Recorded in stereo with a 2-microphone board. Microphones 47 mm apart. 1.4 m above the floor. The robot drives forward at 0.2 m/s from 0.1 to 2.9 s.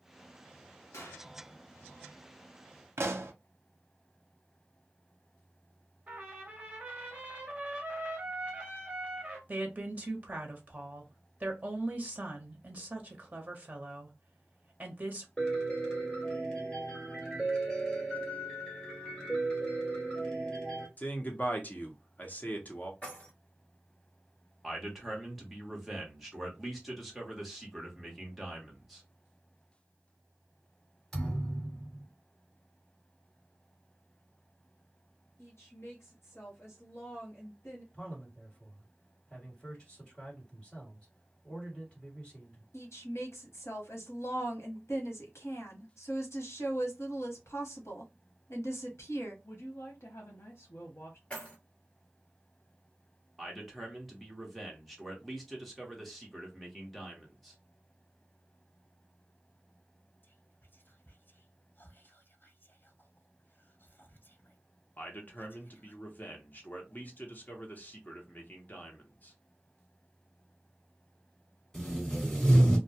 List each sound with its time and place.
0.9 s a gunshot: 80° left, 0.8 m
3.0 s a pop: 60° right (ahead or behind), 0.5 m
6.1 s a trumpet: 30° right (ahead or behind), 0.9 m
9.5 s a woman speaking: 30° right (ahead or behind), 0.7 m
15.4 s a piano: 15° left (ahead or behind), 1.1 m
21.0 s a man speaking: 35° left (ahead or behind), 0.7 m
23.0 s keys jangling: 30° left (ahead or behind), 1.6 m
24.6 s a man speaking: centre (ahead or behind), 1.0 m
31.1 s a thud: 10° left (ahead or behind), 1.8 m
35.4 s a woman speaking: 65° left (ahead or behind), 0.9 m
37.9 s a man speaking: 25° left (ahead or behind), 1.6 m
42.7 s a woman speaking: 80° left, 1.0 m
49.4 s a woman speaking: 70° left (ahead or behind), 0.7 m
51.3 s keys jangling: 25° left (ahead or behind), 1.6 m
53.4 s a man speaking: centre (ahead or behind), 0.9 m
60.2 s whispering: 45° left (ahead or behind), 0.6 m
65.0 s a man speaking: 40° left (ahead or behind), 0.8 m
71.7 s tape being pulled: 10° left (ahead or behind), 1.9 m